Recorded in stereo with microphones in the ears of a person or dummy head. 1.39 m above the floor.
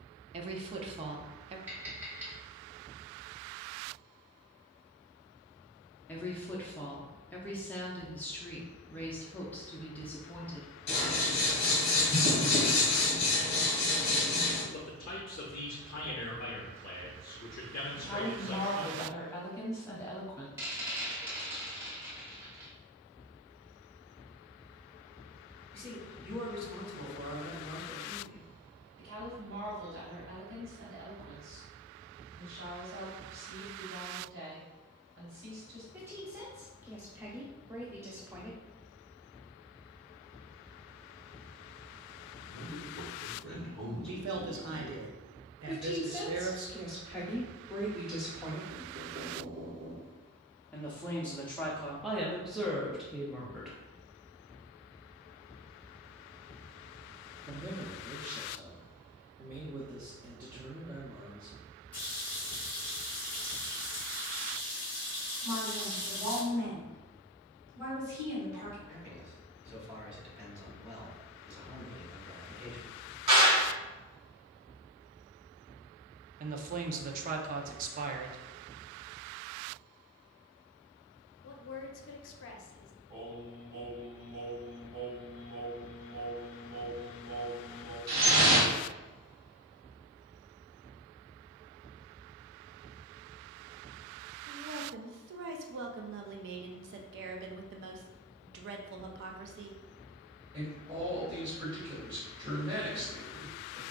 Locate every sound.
0.3 s a woman speaking: 35° right (ahead or behind), 0.6 m
1.7 s tapping: 10° right (ahead or behind), 1.5 m
6.1 s a woman speaking: 10° left (ahead or behind), 0.6 m
10.9 s scissors: 35° left (ahead or behind), 1.5 m
14.7 s a man speaking: 35° left (ahead or behind), 0.5 m
18.0 s a woman speaking: 15° left (ahead or behind), 1.0 m
20.6 s a rattle: 10° right (ahead or behind), 0.9 m
25.7 s a man speaking: 35° left (ahead or behind), 1.6 m
29.0 s a woman speaking: 80° right, 1.3 m
35.9 s a woman speaking: 15° right (ahead or behind), 0.8 m
42.5 s a man speaking: 5° left (ahead or behind), 0.9 m
44.1 s a man speaking: 70° right (ahead or behind), 0.6 m
45.7 s a woman speaking: centre (ahead or behind), 0.7 m
48.7 s knocking: 65° right (ahead or behind), 1.1 m
50.7 s a man speaking: 5° left (ahead or behind), 0.5 m
52.0 s a woman speaking: centre (ahead or behind), 0.6 m
57.5 s a man speaking: 20° right (ahead or behind), 0.5 m
61.9 s a running tap: 10° left (ahead or behind), 1.9 m
65.4 s a woman speaking: 20° right (ahead or behind), 1.6 m
68.9 s a man speaking: 10° right (ahead or behind), 1.7 m
73.3 s a clap: 35° right (ahead or behind), 1.5 m
76.4 s a man speaking: 45° right (ahead or behind), 0.6 m
81.4 s a woman speaking: 70° left (ahead or behind), 0.6 m
83.1 s singing: 25° right (ahead or behind), 1.9 m
88.1 s dripping: 25° right (ahead or behind), 1.4 m
94.5 s a woman speaking: 70° right (ahead or behind), 0.6 m
100.5 s a man speaking: 20° right (ahead or behind), 1.8 m